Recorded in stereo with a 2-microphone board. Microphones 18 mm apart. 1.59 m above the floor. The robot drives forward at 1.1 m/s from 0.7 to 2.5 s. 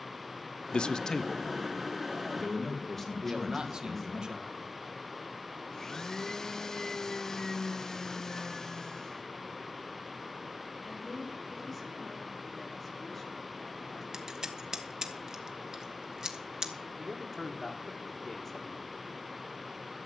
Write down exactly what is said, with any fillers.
This was table. There were no personal charges against the child. You ever turned back the gates?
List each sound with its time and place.
0.7 s a man speaking: 70° left (ahead or behind), 0.6 m; by 4.2 s 15° left (ahead or behind), 2 m
3.2 s a man speaking: 50° right (ahead or behind), 1.8 m
5.7 s a blender: 35° left (ahead or behind), 0.5 m
10.8 s a woman speaking: 10° left (ahead or behind), 3 m
14.1 s scissors: 35° right (ahead or behind), 1.4 m
17.0 s a man speaking: 10° left (ahead or behind), 1.5 m